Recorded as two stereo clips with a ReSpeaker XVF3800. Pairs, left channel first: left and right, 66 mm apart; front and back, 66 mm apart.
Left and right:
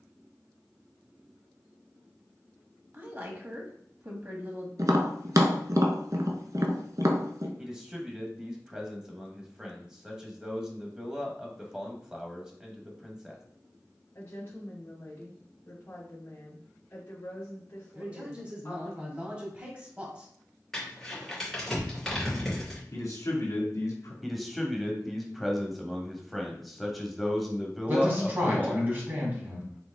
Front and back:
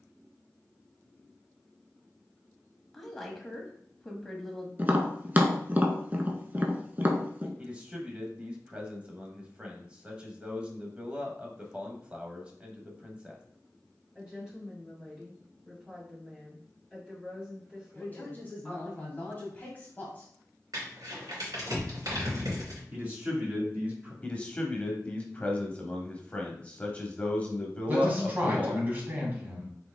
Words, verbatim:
I like her, whimpered little He distributed these presents among his friends, such as those in the Villa of the Falling Flowers, and to the Princess. "A gentleman, milady," replied the man, "at the Rose and Thistle Your intelligence is marred by large opaque spots." He distributed these he distributed these presents among his friends, such as those in the Villa of the Falling Flowers. Let us try to understand him.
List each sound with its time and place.
2.9 s a woman speaking: 85° right, 1.1 m
4.8 s tapping: 115° right, 0.8 m
7.6 s a man speaking: 150° right, 0.9 m
14.2 s a woman speaking: 110° left, 1.5 m
17.9 s a man speaking: 35° right, 1.6 m
20.7 s crumpling: 175° left, 3 m
22.9 s a man speaking: 115° left, 2 m
24.2 s a man speaking: straight ahead, 1.0 m
27.9 s a man speaking: 130° right, 1.8 m